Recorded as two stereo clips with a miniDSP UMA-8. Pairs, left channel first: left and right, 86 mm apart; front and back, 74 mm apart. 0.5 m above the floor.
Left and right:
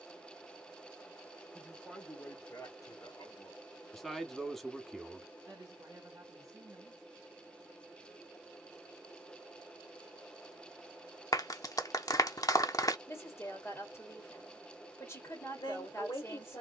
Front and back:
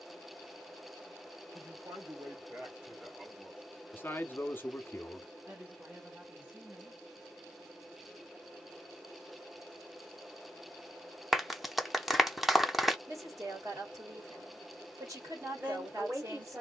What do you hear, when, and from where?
1.5 s a man speaking: 175° left, 1.6 m; by 3.8 s 95° left, 2 m
3.9 s a man speaking: 5° left, 1.1 m
5.5 s a woman speaking: 125° right, 1.4 m
11.3 s a clap: 95° left, 0.6 m
13.1 s a woman speaking: 145° left, 2 m
15.6 s a woman speaking: 120° left, 2.5 m